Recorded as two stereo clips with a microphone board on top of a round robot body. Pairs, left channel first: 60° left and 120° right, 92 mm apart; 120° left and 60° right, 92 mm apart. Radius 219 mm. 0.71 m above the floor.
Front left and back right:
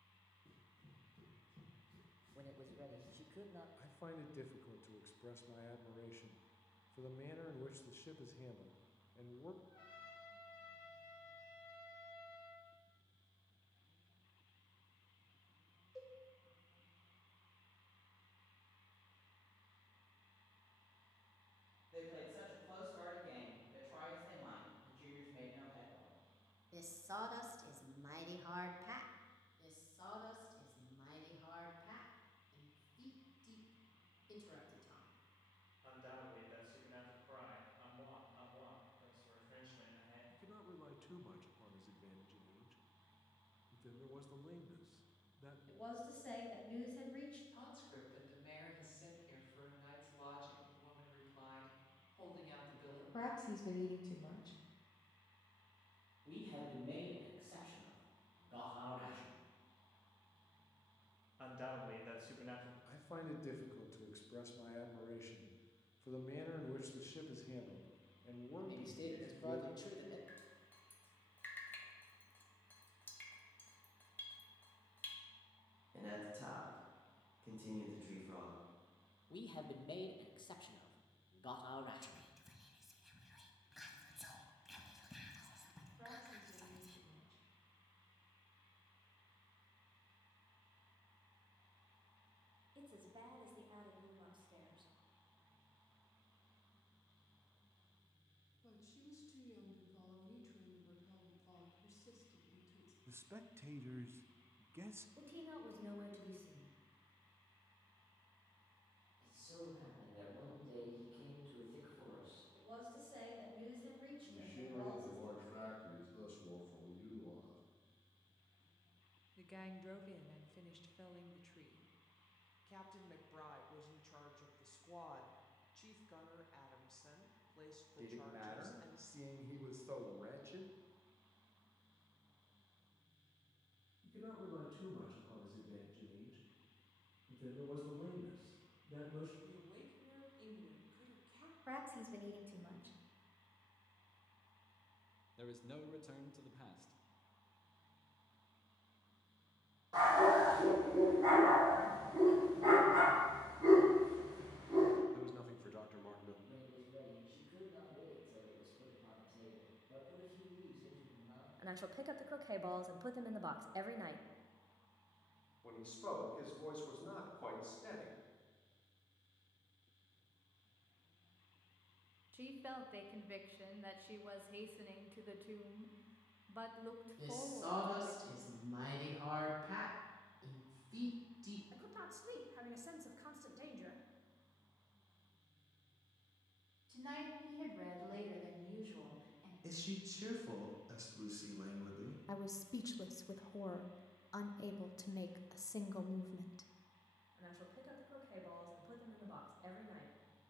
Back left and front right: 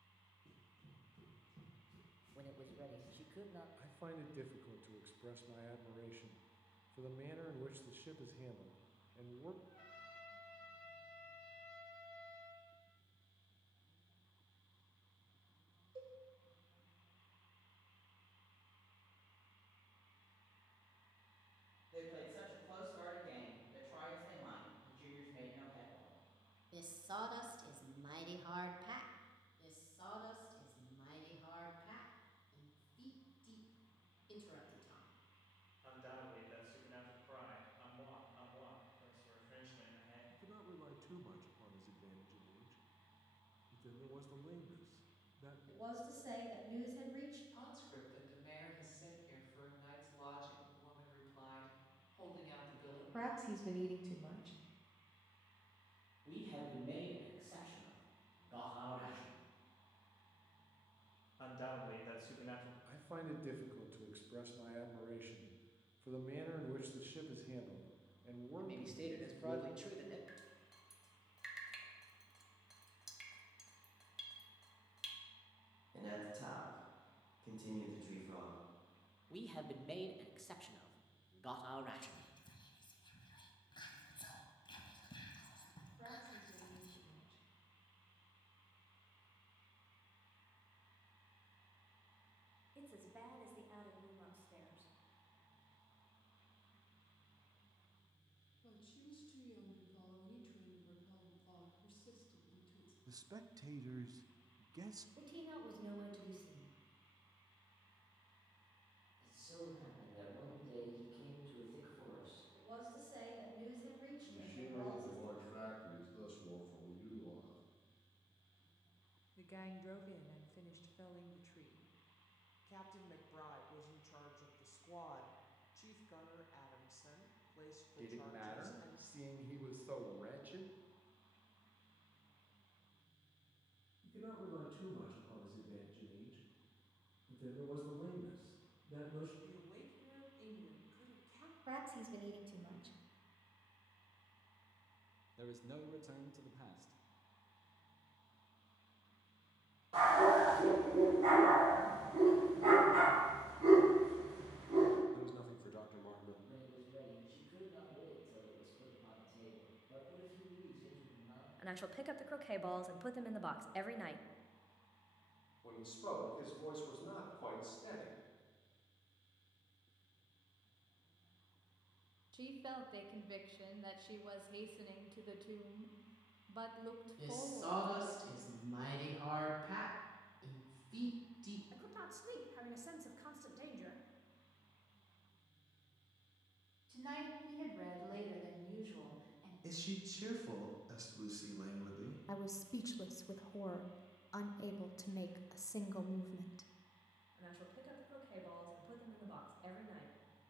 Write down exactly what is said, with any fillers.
when it was ready. She could not... I find it difficult to express my admiration for the manner in which the ship is handled and work... They played such a close-guarded game that try as they might, the juniors made no headway. This sawdust is mighty hard packed. This sawdust is mighty hard packed and feet deep, interrupted Tom. Undoubtedly, that supernatural cry, "I'm moi, I'm moi," was for a Frenchman in the head. You cannot rely too much upon his advantage of age. But then there was the lameness. That it was to say that news had reached conscript that the mayor has sent here for a night's lodging, the woman replied, holding out the bill. Perhaps he's been eating too much. We have been made an exception of our action. Undoubtedly, that supernatural... I find it difficult to express my admiration for the manner in which the ship is handled and worked... It may be stated as broadly true that it... And at the top, continued the tree frog. We have been made an exception of our action. It's as bad as the outer room upstairs. But she was too young to follow any train of her calling Paul persistently to his... The spectators guessed... Bettina was nowhere to be seen. It so happened that one day he came to a thick forest. It was to say that news had reached him. She was more attractive, thus woeful you are. The gang drove in and finished felling the tree. Captain McBride was in charge of the squad. Chief Gunner Adamson placed the charges. Did it matter, and seeing he was so wretched? You cannot rely too much upon his advantage in age. But then there was the lameness. That notion... The awakener of England could have kept... Perhaps he's been eating too much. There is no return to the past. There was nothing for Doctor Martin. When it was ready, she could not wait till it was put upon the table, but put a few leaves into the mouth. And I shall pick up the croquet balls and put them in the box every night. When he spoke, his voice was not quite steady. She felt a conviction that she was hastening to the tomb, but looked this forward. This sawdust is mighty hard packed and feet deep. I could not sleep, having a sense of constant danger. Tonight he had read later than usual. And is she cheerful? Asked Lucy languidly. I was speechless with horror, unable to make a single movement. And I shall pick up the croquet balls and put them in the box every night.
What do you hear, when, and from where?
0.5 s running footsteps: 55° right, 1.3 m; by 3.2 s 110° right, 2.5 m
2.4 s a man speaking: 110° right, 0.8 m
3.8 s a man speaking: straight ahead, 0.6 m
9.6 s a trumpet: 95° left, 1.0 m
15.9 s a cowbell: 35° right, 0.5 m
21.9 s a woman speaking: 55° right, 2.5 m
26.7 s a woman speaking: 75° right, 0.8 m
29.6 s a woman speaking: 100° left, 1.7 m
35.8 s a man speaking: 125° right, 1.7 m
40.3 s a man speaking: 40° right, 0.9 m
45.7 s a woman speaking: 15° right, 1.6 m
47.5 s a woman speaking: 80° left, 2.5 m
53.1 s a woman speaking: 30° left, 0.7 m
56.2 s a man speaking: 115° right, 1.9 m
61.4 s a man speaking: 160° left, 0.8 m
62.9 s a man speaking: 5° left, 1.0 m
68.6 s a man speaking: 20° left, 1.0 m
70.3 s dripping: 20° left, 1.0 m
75.9 s a man speaking: 60° right, 1.6 m
79.3 s a man speaking: 30° left, 0.7 m
82.0 s whispering: 150° left, 0.9 m
86.0 s a woman speaking: 70° right, 2.5 m
92.8 s a woman speaking: 130° right, 1.3 m
98.6 s a woman speaking: 110° left, 1.4 m
103.1 s a man speaking: 75° right, 0.5 m
105.2 s a woman speaking: 60° right, 1.3 m
109.2 s a man speaking: 100° right, 3 m
112.5 s a woman speaking: 100° right, 2.5 m
114.2 s a man speaking: 125° left, 2.5 m
119.4 s a woman speaking: 140° left, 0.8 m
122.7 s a woman speaking: 135° left, 0.8 m
128.0 s a woman speaking: 110° right, 1.0 m
134.0 s a man speaking: 85° right, 1.9 m
139.4 s a woman speaking: 110° right, 1.5 m
141.7 s a woman speaking: 55° right, 0.9 m
145.4 s a man speaking: 25° right, 0.6 m
149.9 s a dog barking: 75° right, 1.1 m
155.1 s a man speaking: 135° left, 0.8 m
156.4 s a man speaking: 120° right, 2 m
161.6 s a woman speaking: 150° right, 0.6 m
165.6 s a man speaking: 135° left, 1.5 m
172.3 s a woman speaking: 60° right, 0.6 m
177.2 s a woman speaking: 85° right, 1.3 m
181.7 s a woman speaking: 90° right, 1.0 m
186.9 s a woman speaking: 90° right, 2.5 m
189.6 s a man speaking: 85° right, 1.1 m
192.3 s a woman speaking: 85° left, 0.6 m
197.3 s a woman speaking: 75° right, 1.2 m